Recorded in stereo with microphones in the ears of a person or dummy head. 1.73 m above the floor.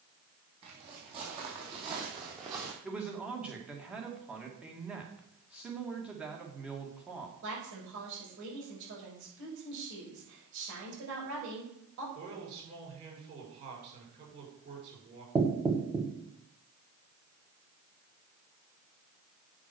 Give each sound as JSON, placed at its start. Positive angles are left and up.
{"t": 0.6, "sound": "footsteps", "side_deg": -40, "distance_m": 4.0}
{"t": 2.8, "sound": "a man speaking", "side_deg": -5, "distance_m": 2.0}
{"t": 7.4, "sound": "a woman speaking", "side_deg": -70, "distance_m": 7.0}
{"t": 12.2, "sound": "a man speaking", "side_deg": -40, "distance_m": 7.0}
{"t": 15.3, "sound": "knocking", "side_deg": -15, "distance_m": 1.6}